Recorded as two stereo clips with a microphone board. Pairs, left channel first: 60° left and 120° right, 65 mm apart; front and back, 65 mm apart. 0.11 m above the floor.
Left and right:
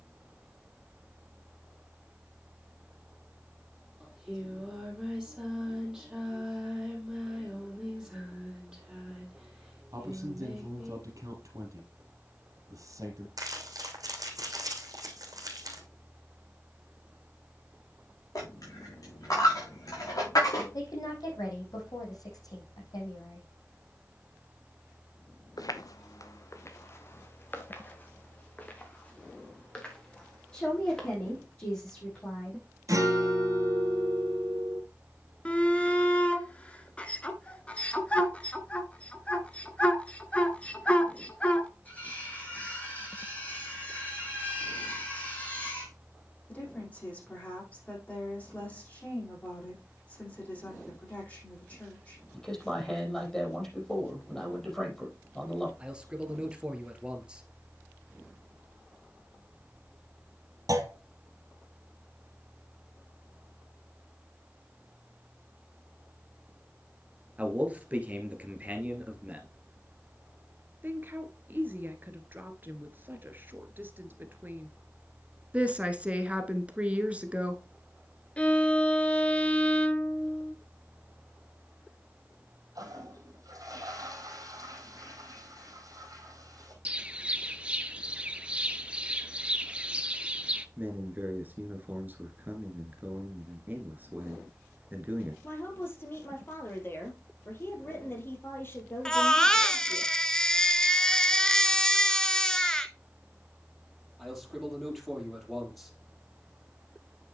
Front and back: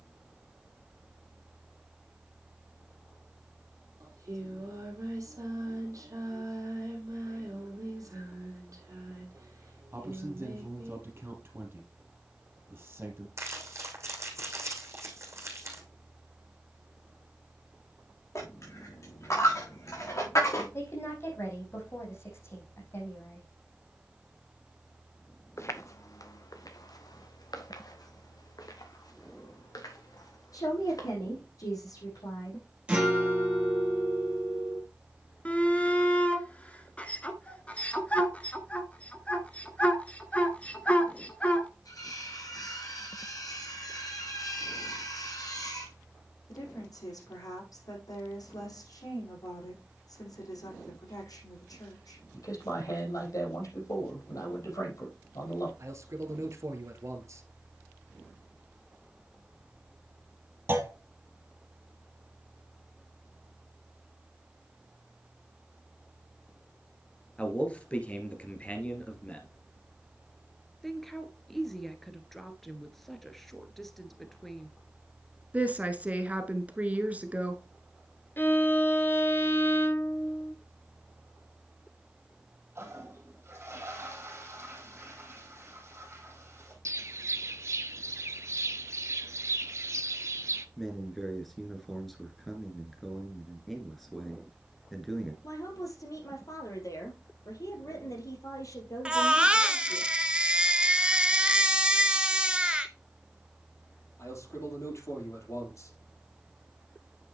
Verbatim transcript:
You are my sunshine, my only sunshine. Opposites influence up to count twenty. The sanctum. They could not get ready before the sixteenth of February. Show me a penny, Jesus replied. The difference is perhaps that there is less shame about it, since it is under the protection of the church. He kissed my hand like that once before, when I went to Frankfurt, on the low. I'll scribble the note for you at once. A wolf became the companion of men. Think how easy I could have dropped him with such a short distance between. This, I say, happened three years ago. Men in various uniforms were coming and going in an aimless way, and doing it. My hope was to meet my father there, for he had written that he thought he should go to the university. I'll scribble the note for you at once.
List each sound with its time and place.
4.0 s singing: 160° left, 3 m
9.9 s a man speaking: 135° right, 3.5 m
13.4 s crumpling: 135° right, 3 m
18.4 s a dropped coin: 35° left, 4.5 m
20.7 s a woman speaking: 50° left, 4.5 m
25.6 s footsteps: 45° left, 1.2 m; by 31.2 s 15° right, 4 m
30.5 s a woman speaking: 5° right, 5.5 m
32.9 s a guitar: 110° right, 3 m
35.5 s a shout: 30° left, 1.1 m
41.9 s cutlery clinking: 5° right, 4 m
46.5 s a woman speaking: 5° right, 6 m
52.3 s a man speaking: 20° right, 4.5 m
55.8 s a man speaking: 170° left, 1.7 m
60.7 s a clunk: 130° right, 1.4 m
67.4 s a man speaking: 60° right, 2.0 m
70.8 s a woman speaking: 85° right, 1.4 m
75.5 s a woman speaking: 155° right, 1.2 m
78.4 s a violin: 5° left, 0.7 m
82.8 s a toilet flushing: 130° right, 3 m
86.8 s a bird: 175° left, 0.5 m
90.8 s a man speaking: 85° right, 1.4 m
95.4 s a woman speaking: 15° left, 3 m
99.0 s a baby crying: 125° left, 0.8 m
104.2 s a man speaking: 25° right, 4 m